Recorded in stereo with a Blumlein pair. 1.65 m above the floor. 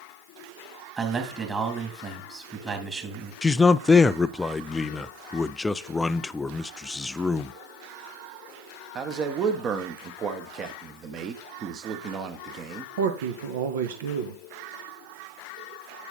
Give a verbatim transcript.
I left it all in flames, replied Monsieur. She's not there, replied Lena, who had just run to her mistress's room. How does that wood burn? Inquired the captain of the mate, who was looking on at the game. Poor people always do.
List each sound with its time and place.
1.0 s a man speaking: 20° right, 2.5 m
3.4 s a man speaking: 10° left, 0.5 m
8.9 s a man speaking: 25° right, 1.5 m
13.0 s a man speaking: 60° right, 1.8 m